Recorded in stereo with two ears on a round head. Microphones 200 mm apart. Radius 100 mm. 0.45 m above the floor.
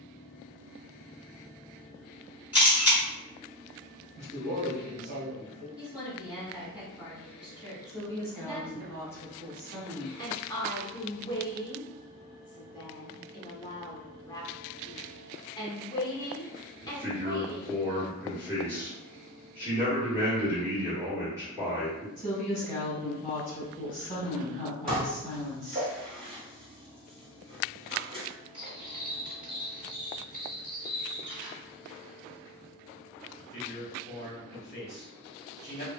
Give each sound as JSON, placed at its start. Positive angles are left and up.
{"t": 2.5, "sound": "a camera shutter", "side_deg": -5, "distance_m": 1.9}
{"t": 4.2, "sound": "a man speaking", "side_deg": -30, "distance_m": 1.1}
{"t": 5.8, "sound": "a woman speaking", "side_deg": -5, "distance_m": 1.8}
{"t": 7.9, "sound": "a woman speaking", "side_deg": 10, "distance_m": 1.0}
{"t": 10.2, "sound": "a woman speaking", "side_deg": 20, "distance_m": 0.8}
{"t": 16.8, "sound": "a man speaking", "side_deg": -15, "distance_m": 1.1}
{"t": 22.2, "sound": "a woman speaking", "side_deg": 0, "distance_m": 1.9}
{"t": 24.9, "sound": "dishes clattering", "side_deg": -40, "distance_m": 1.4}
{"t": 28.5, "sound": "cutlery clinking", "side_deg": -20, "distance_m": 0.7}
{"t": 33.4, "sound": "a man speaking", "side_deg": 15, "distance_m": 1.1}